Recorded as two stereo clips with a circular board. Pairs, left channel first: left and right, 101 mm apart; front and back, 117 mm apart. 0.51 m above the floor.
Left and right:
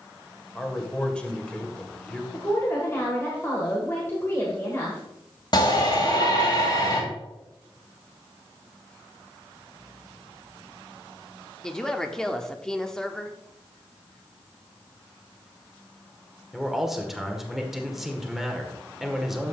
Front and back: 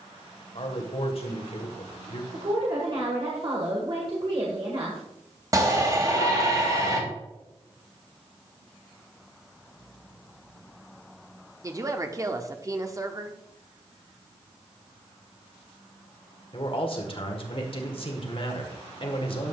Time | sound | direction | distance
0.6 | a man speaking | 10° left | 1.8 m
2.3 | a woman speaking | 150° left | 1.9 m
5.5 | a shout | 125° left | 3 m
11.6 | a woman speaking | 170° left | 0.9 m
16.5 | a man speaking | 5° right | 1.6 m